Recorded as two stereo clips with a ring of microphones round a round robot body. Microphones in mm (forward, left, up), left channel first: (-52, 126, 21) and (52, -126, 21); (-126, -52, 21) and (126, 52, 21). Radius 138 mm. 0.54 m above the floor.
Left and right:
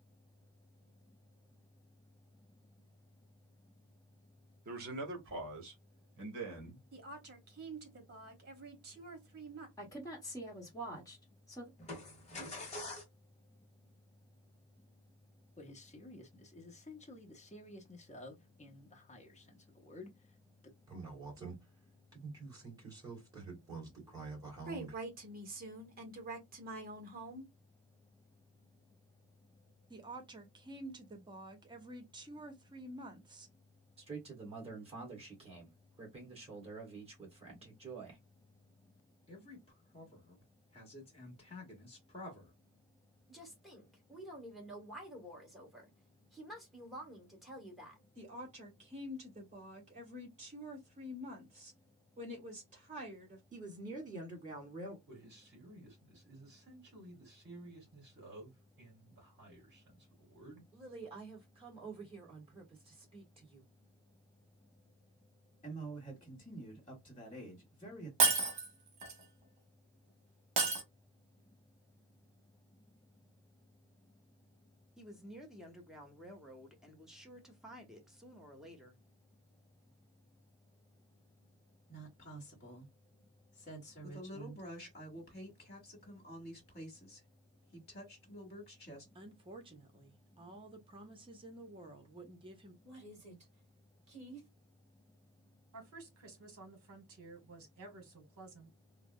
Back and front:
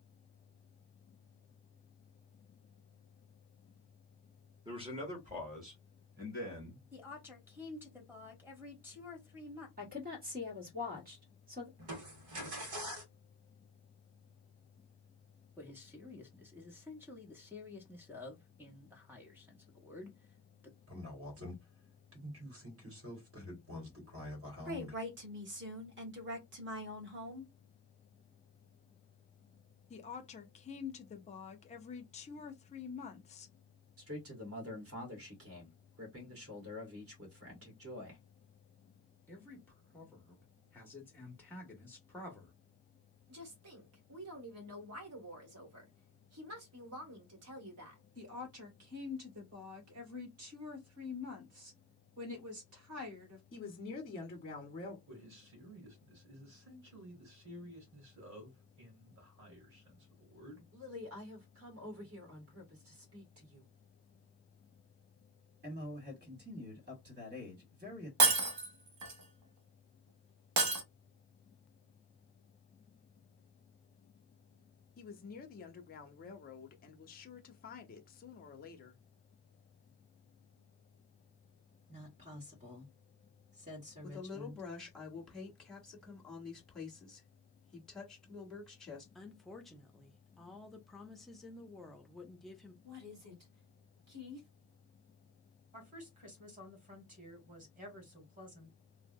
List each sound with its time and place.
4.7 s a man speaking: 40° right, 0.8 m; by 6.8 s 30° right, 2.5 m
6.9 s a woman speaking: 55° right, 1.1 m
9.8 s a woman speaking: 45° left, 1.2 m
11.8 s crushing: 45° left, 0.9 m
15.6 s a man speaking: 95° left, 0.8 m
20.9 s a man speaking: 5° left, 1.9 m
24.6 s a woman speaking: 15° right, 1.1 m
29.9 s a woman speaking: 125° right, 0.7 m
34.0 s a man speaking: straight ahead, 1.8 m
39.3 s a man speaking: 135° left, 1.0 m
43.3 s a woman speaking: 20° left, 1.3 m
48.1 s a woman speaking: 5° right, 2.0 m
53.5 s a woman speaking: 120° right, 1.2 m
55.1 s a man speaking: 20° right, 2 m
60.7 s a woman speaking: straight ahead, 1.9 m
65.6 s a man speaking: 55° left, 1.6 m
68.2 s breaking glass: straight ahead, 0.8 m
75.0 s a woman speaking: 155° right, 0.7 m
81.9 s a woman speaking: 70° left, 1.2 m
84.0 s a woman speaking: 115° left, 1.5 m
89.2 s a woman speaking: 70° right, 0.7 m
92.8 s a woman speaking: straight ahead, 2.5 m
95.7 s a woman speaking: 35° right, 1.4 m